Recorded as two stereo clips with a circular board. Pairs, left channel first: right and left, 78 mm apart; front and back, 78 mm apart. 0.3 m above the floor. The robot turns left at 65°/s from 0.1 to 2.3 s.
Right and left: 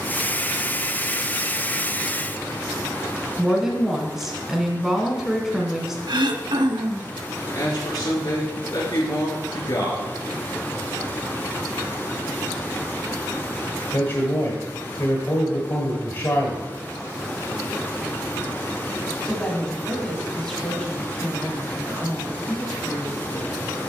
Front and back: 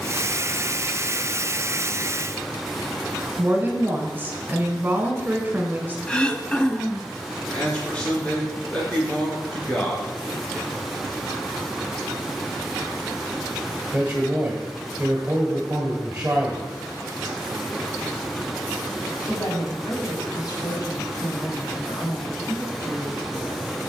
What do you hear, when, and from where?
3.4 s a woman speaking: 170° left, 1.4 m
6.1 s throat clearing: 80° left, 0.7 m
7.5 s a man speaking: 70° right, 3.5 m
13.9 s a man speaking: 105° right, 1.5 m
19.2 s a woman speaking: 15° right, 2.5 m